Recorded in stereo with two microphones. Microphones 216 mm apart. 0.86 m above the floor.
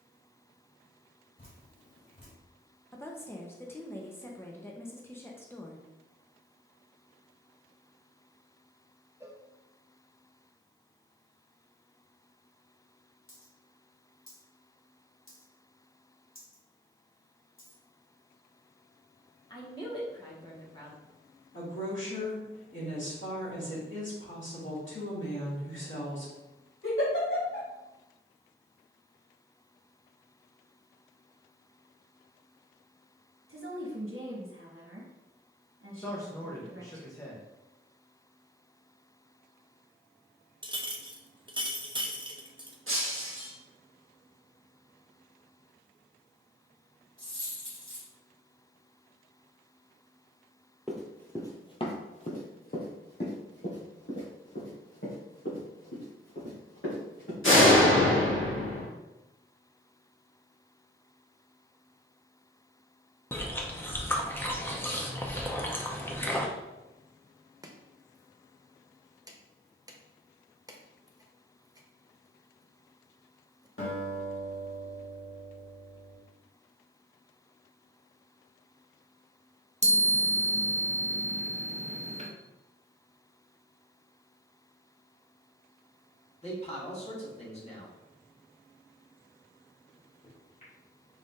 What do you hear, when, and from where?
1.4 s dripping: 40° left (ahead or behind), 2.5 m
2.9 s a woman speaking: 10° left (ahead or behind), 0.6 m
9.2 s a cowbell: 15° right (ahead or behind), 0.5 m
13.3 s a dropped coin: 65° left (ahead or behind), 1.6 m
19.5 s a woman speaking: 20° left (ahead or behind), 1.3 m
21.5 s a woman speaking: 60° left (ahead or behind), 2 m
26.8 s a giggle: 60° left (ahead or behind), 2 m
33.5 s a woman speaking: 65° right (ahead or behind), 1.1 m
36.0 s a man speaking: 15° left (ahead or behind), 0.7 m
40.6 s a clink: 20° right (ahead or behind), 0.5 m
42.9 s breaking glass: 70° right (ahead or behind), 0.9 m
47.2 s a dropped coin: 70° left (ahead or behind), 1.9 m
50.9 s running footsteps: 5° right (ahead or behind), 0.9 m; by 57.3 s 70° left (ahead or behind), 3.5 m
57.4 s a door slam: 65° left (ahead or behind), 1.7 m
63.3 s chewing: 10° left (ahead or behind), 0.6 m
67.6 s chopping: 15° right (ahead or behind), 0.5 m
73.8 s a guitar: 80° left, 1.5 m
79.8 s a chime: 30° right (ahead or behind), 0.6 m
86.4 s a man speaking: 30° left (ahead or behind), 1.5 m
89.9 s a microwave: 35° left (ahead or behind), 2.0 m